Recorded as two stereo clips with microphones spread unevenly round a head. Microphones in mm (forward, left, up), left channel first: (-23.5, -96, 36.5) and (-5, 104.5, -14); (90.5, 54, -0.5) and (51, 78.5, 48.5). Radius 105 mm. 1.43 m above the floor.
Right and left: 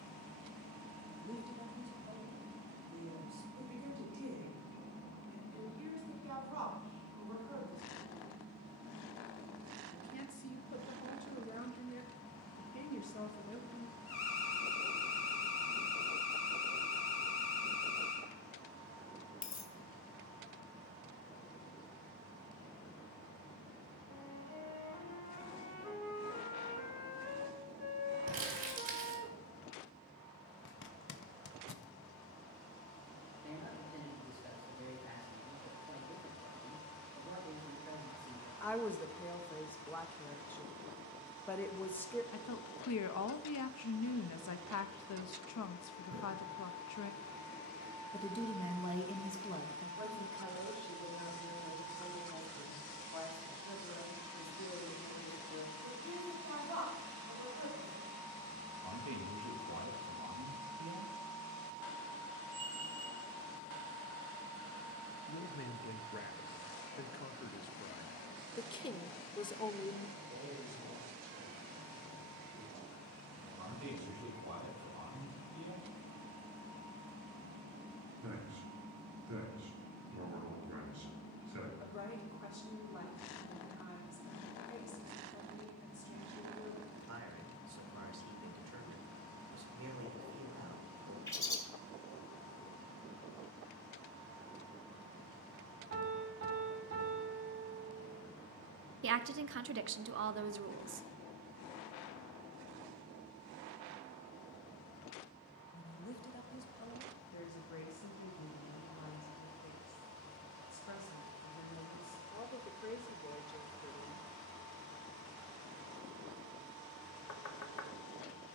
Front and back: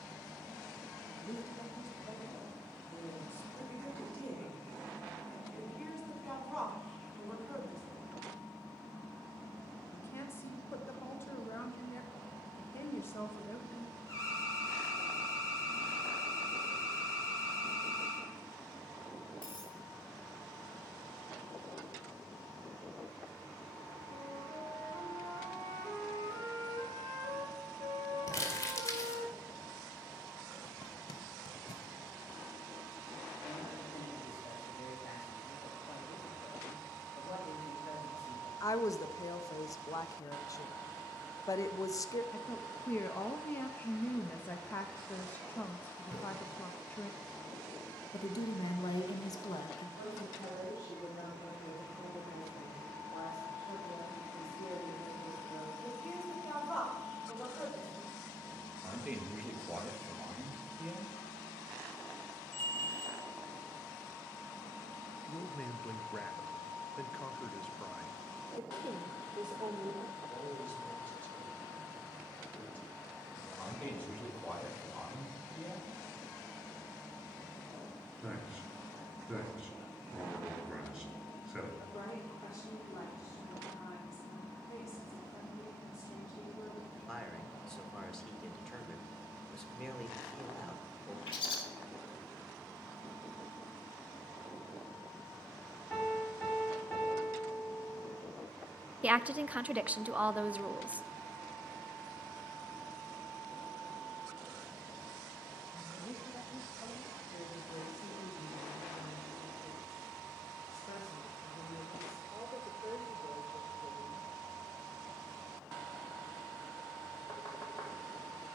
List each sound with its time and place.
0.9 s a woman speaking: 15° right, 2 m; by 3.5 s 20° left, 3.5 m
3.5 s a woman speaking: 30° left, 5.5 m
5.5 s a woman speaking: 55° left, 5.5 m
9.9 s a woman speaking: 35° right, 1.4 m
14.1 s an alarm: 60° right, 2.5 m
19.4 s a dropped coin: 110° right, 1.5 m
24.1 s a flute: 45° right, 1.5 m
28.3 s crumpling: 25° left, 1.9 m
30.6 s a zipper: 70° right, 0.6 m
33.4 s a man speaking: straight ahead, 4 m
38.6 s a woman speaking: 15° right, 0.8 m
42.3 s a woman speaking: 65° right, 0.5 m
46.1 s a splash: 55° left, 5.5 m
48.1 s a woman speaking: 30° right, 1.3 m
50.0 s a woman speaking: 80° right, 3 m
55.8 s a woman speaking: 40° left, 6 m
58.8 s a man speaking: 70° left, 2.5 m
62.5 s a bell: 25° left, 4.5 m
65.3 s a man speaking: 45° right, 0.7 m
68.6 s a woman speaking: 165° right, 0.6 m
70.2 s a man speaking: 30° left, 5 m
73.6 s a man speaking: 45° left, 5.5 m
78.2 s a man speaking: 60° left, 4.5 m
81.8 s a woman speaking: 55° right, 4 m
86.9 s a man speaking: 50° left, 1.9 m
91.3 s a bird: 65° right, 1.2 m
95.9 s a piano: 35° left, 3.5 m
99.0 s a woman speaking: 60° left, 0.6 m
105.7 s a woman speaking: 140° right, 1.3 m
107.3 s a woman speaking: 80° right, 0.9 m
112.3 s a woman speaking: 145° right, 0.7 m
117.3 s knocking: 110° right, 1.2 m